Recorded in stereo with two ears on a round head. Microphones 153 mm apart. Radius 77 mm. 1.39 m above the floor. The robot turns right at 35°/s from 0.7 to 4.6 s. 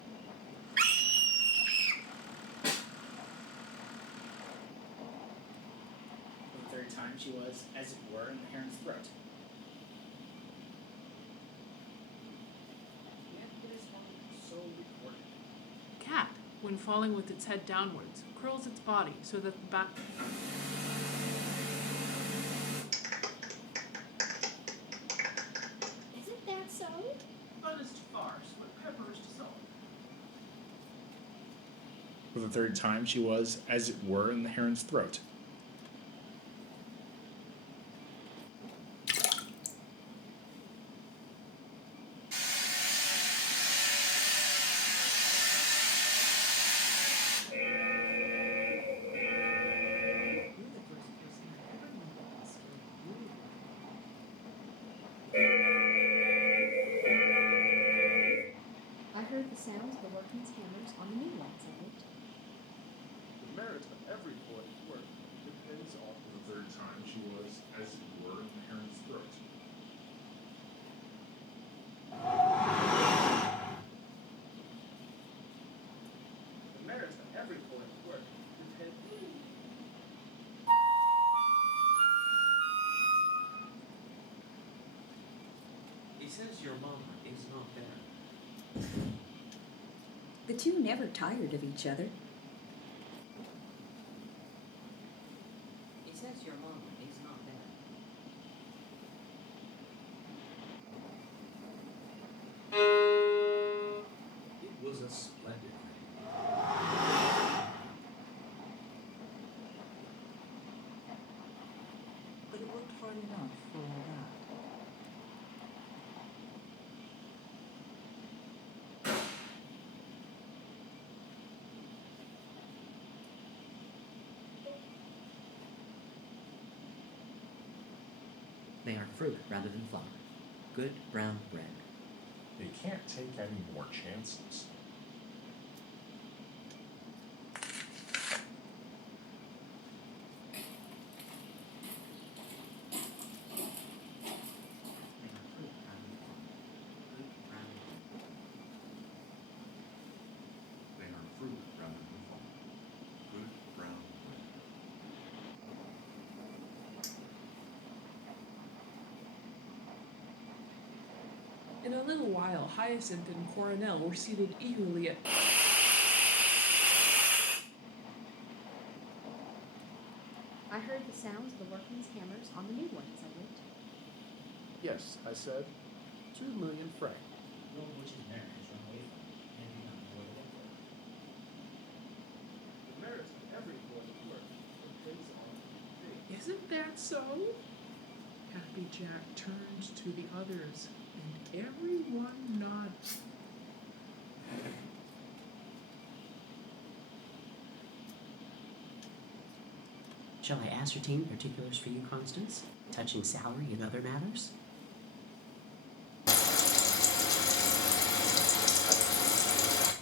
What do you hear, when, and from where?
0.8 s a scream: 125° right, 0.9 m; by 2.0 s 85° right, 0.9 m
2.6 s a snare drum: 10° left (ahead or behind), 4.5 m; by 2.9 s 5° left (ahead or behind), 4.5 m
6.5 s a man speaking: 35° right (ahead or behind), 2.5 m
13.3 s a man speaking: 40° right (ahead or behind), 3 m
15.9 s a woman speaking: 75° left (ahead or behind), 0.6 m
19.9 s a hair dryer: 65° right (ahead or behind), 3.5 m
22.9 s a clap: 45° right (ahead or behind), 1.1 m
26.1 s a woman speaking: 35° right (ahead or behind), 1.1 m
27.6 s a woman speaking: 85° right, 2.5 m
32.4 s a man speaking: 40° right (ahead or behind), 0.5 m
39.1 s a splash: 65° left (ahead or behind), 0.6 m
42.3 s hammering: 65° right (ahead or behind), 4 m
47.5 s an alarm: 60° right (ahead or behind), 4 m
50.6 s a woman speaking: 35° right (ahead or behind), 1.5 m
55.3 s an alarm: 25° right (ahead or behind), 1.8 m
59.1 s a woman speaking: 30° right (ahead or behind), 0.8 m
63.4 s a man speaking: 30° left (ahead or behind), 1.2 m
66.2 s a man speaking: 85° right, 1.8 m
72.1 s a whoosh: 5° left (ahead or behind), 1.0 m
76.7 s a man speaking: 70° right (ahead or behind), 3.5 m
79.0 s a child speaking: 45° right (ahead or behind), 3 m
80.7 s a flute: 35° right (ahead or behind), 0.5 m
86.2 s a man speaking: 75° right (ahead or behind), 3 m
88.8 s a thud: 15° right (ahead or behind), 2 m
90.5 s a woman speaking: 60° left (ahead or behind), 0.7 m
96.0 s a man speaking: 30° right (ahead or behind), 2 m
102.7 s a violin: 15° left (ahead or behind), 0.8 m
104.6 s a man speaking: 40° right (ahead or behind), 3.5 m
106.2 s a whoosh: 25° right (ahead or behind), 2.5 m
112.5 s a woman speaking: 15° left (ahead or behind), 0.6 m
119.0 s a gunshot: 50° right (ahead or behind), 3 m
124.7 s dishes clattering: 35° right (ahead or behind), 4.5 m
128.8 s a man speaking: 55° right (ahead or behind), 0.9 m
132.6 s a man speaking: 10° right (ahead or behind), 1.5 m
137.6 s tearing paper: 5° right (ahead or behind), 0.6 m
140.5 s footsteps: 10° left (ahead or behind), 1.5 m; by 145.1 s 60° right (ahead or behind), 2.5 m
145.2 s a man speaking: 20° right (ahead or behind), 2.5 m
151.0 s a man speaking: 65° right (ahead or behind), 2 m
157.0 s a clink: 20° right (ahead or behind), 1.1 m
161.8 s a woman speaking: 60° right (ahead or behind), 0.8 m
165.2 s a hiss: 10° right (ahead or behind), 0.6 m
170.7 s a woman speaking: 5° right (ahead or behind), 1.0 m
174.8 s a man speaking: 30° right (ahead or behind), 0.6 m
177.7 s a man speaking: 40° right (ahead or behind), 4.5 m
182.9 s a man speaking: 50° right (ahead or behind), 3.5 m
186.3 s a woman speaking: 70° right (ahead or behind), 0.9 m
193.0 s cutlery clinking: 20° right (ahead or behind), 2.5 m
194.4 s a drawer: 50° left (ahead or behind), 1.1 m
200.4 s a woman speaking: 70° right (ahead or behind), 0.8 m
206.3 s frying: 20° left (ahead or behind), 0.9 m